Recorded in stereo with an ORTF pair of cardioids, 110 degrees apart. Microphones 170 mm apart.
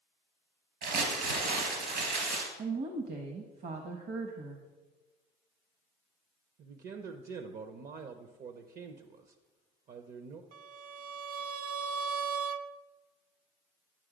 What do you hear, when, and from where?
0.8 s crumpling: 70° right, 3.5 m
2.6 s a woman speaking: 60° right, 1.4 m
6.6 s a man speaking: 55° right, 0.8 m
10.5 s a violin: 60° right, 0.7 m